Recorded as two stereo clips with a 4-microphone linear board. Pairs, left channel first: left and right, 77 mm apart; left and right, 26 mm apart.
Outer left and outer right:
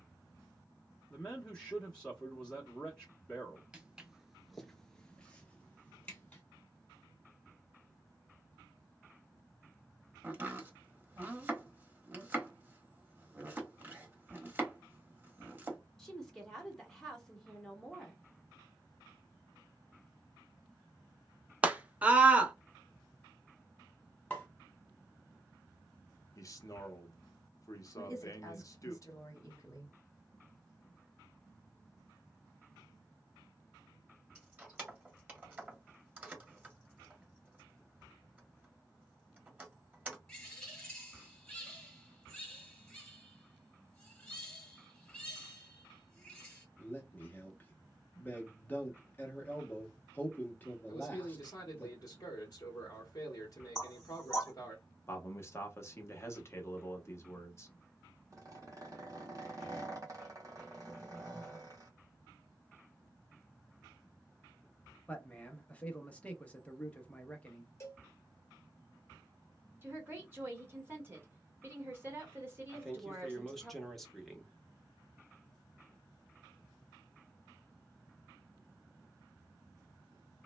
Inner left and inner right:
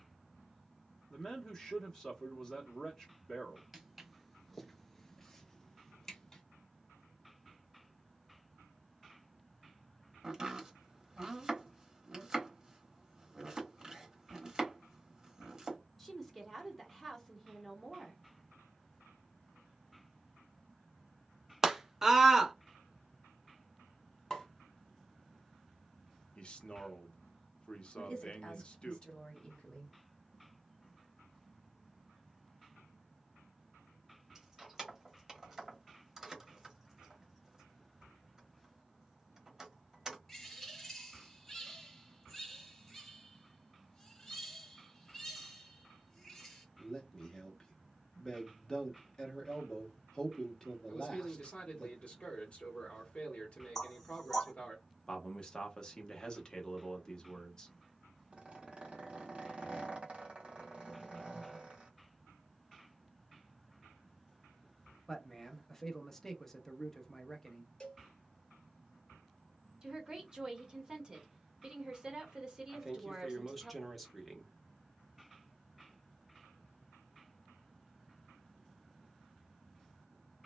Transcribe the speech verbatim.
The man who should have suffered was that wretch Beryl. She must get out of that house and hear no more. Ah! He snarled, for he saw Banyan stoop. Mister Lorry eagerly. Let me help you, begged Dunk at her elbow, hoping till the last. I was feeling decidedly discouraged over our failure to make any progress with our... Baba Mustafa seemed to hesitate a little at these words. But, ma'am, a fatal mistake was at the root of my reckoning. To her great joy, he consented, bidding her set out for the city of Dwarves. Thank you for your most generous greeting.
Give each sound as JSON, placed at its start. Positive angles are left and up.
{"t": 1.1, "sound": "a man speaking", "side_deg": 10, "distance_m": 0.7}
{"t": 3.7, "sound": "footsteps", "side_deg": -10, "distance_m": 0.7}
{"t": 10.2, "sound": "chopping", "side_deg": -25, "distance_m": 1.0}
{"t": 16.0, "sound": "a woman speaking", "side_deg": 5, "distance_m": 1.2}
{"t": 21.6, "sound": "a scream", "side_deg": -20, "distance_m": 0.5}
{"t": 24.3, "sound": "a pop", "side_deg": 15, "distance_m": 0.9}
{"t": 26.4, "sound": "a man speaking", "side_deg": 45, "distance_m": 0.7}
{"t": 28.0, "sound": "a woman speaking", "side_deg": 40, "distance_m": 1.2}
{"t": 34.4, "sound": "keys jangling", "side_deg": -20, "distance_m": 1.0}
{"t": 40.3, "sound": "a bird", "side_deg": 10, "distance_m": 1.1}
{"t": 46.8, "sound": "a man speaking", "side_deg": 20, "distance_m": 0.9}
{"t": 50.9, "sound": "a man speaking", "side_deg": 45, "distance_m": 0.9}
{"t": 53.8, "sound": "knocking", "side_deg": 5, "distance_m": 1.2}
{"t": 55.1, "sound": "a man speaking", "side_deg": 35, "distance_m": 0.8}
{"t": 58.3, "sound": "a zipper", "side_deg": -45, "distance_m": 1.0}
{"t": 65.1, "sound": "a man speaking", "side_deg": 15, "distance_m": 0.5}
{"t": 67.8, "sound": "a cowbell", "side_deg": 35, "distance_m": 1.1}
{"t": 69.8, "sound": "a woman speaking", "side_deg": -30, "distance_m": 1.3}
{"t": 72.7, "sound": "a man speaking", "side_deg": 0, "distance_m": 0.8}